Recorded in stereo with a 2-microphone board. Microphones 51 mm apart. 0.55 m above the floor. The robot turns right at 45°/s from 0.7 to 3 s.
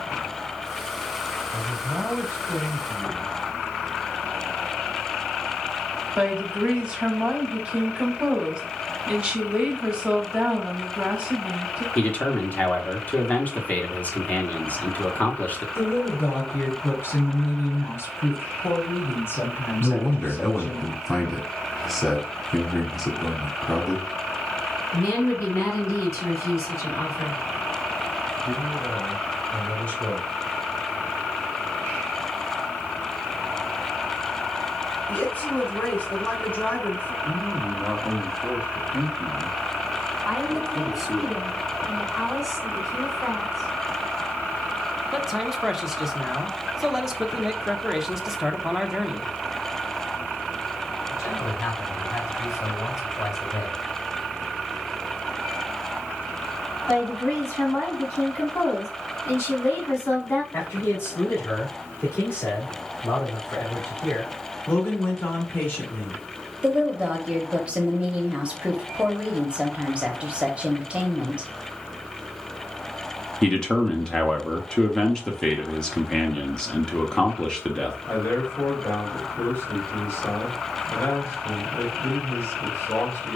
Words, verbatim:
I will now explain to you. By degrees her mind became composed, and she laid herself down on the grassy bank. He determined, however, to avenge the fate of his companions and to accomplish the... The little dog-eared books in the medium house proved poor reading sometimes. No wonder no one could find it, he said, fingering his adornment proudly. A man would be mad indeed to refuse such an offer. Give me your eye, and let us go. The excellent race that like a dragon. Mm, walking forth the pink man. I am the Queen of Sweden, and the Alice of the King of France. But time is precious just now, so let us quickly make preparations to start upon our journey. It generally happens that we have to do so once or twice a day. By degrees her mind became composed, and she laid herself down. After he had saluted her, the king said, loud enough for Edward to hear, Logan went on patiently. The little dog-eared books in the meeting house proved poor reading sometimes after such entertainment. He determined, however, to avenge the fate of his companions and to accomplish the death. I therefore bound it closely to his side and asked him if in his exhausted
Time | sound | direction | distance
1.5 | a man speaking | straight ahead | 2.5 m
6.2 | a woman speaking | 20° right (ahead or behind) | 1.6 m
11.9 | a man speaking | 30° left (ahead or behind) | 1.1 m
15.8 | a woman speaking | 50° left (ahead or behind) | 1.7 m
19.8 | a man speaking | centre (ahead or behind) | 1.4 m
24.9 | a woman speaking | 70° left (ahead or behind) | 3.5 m
28.4 | a man speaking | 30° left (ahead or behind) | 2.5 m
35.1 | a woman speaking | 30° left (ahead or behind) | 1.3 m
37.2 | a man speaking | 20° right (ahead or behind) | 0.8 m
40.2 | a woman speaking | 10° right (ahead or behind) | 2 m
45.1 | a man speaking | 10° right (ahead or behind) | 0.8 m
51.1 | a man speaking | 65° left (ahead or behind) | 3 m
56.9 | a woman speaking | 60° left (ahead or behind) | 2.5 m
60.5 | a man speaking | 50° left (ahead or behind) | 2.5 m
64.7 | a man speaking | 45° left (ahead or behind) | 2 m
66.6 | a woman speaking | 25° right (ahead or behind) | 1.3 m
73.4 | a man speaking | 15° left (ahead or behind) | 0.7 m
78.1 | a man speaking | 50° left (ahead or behind) | 3 m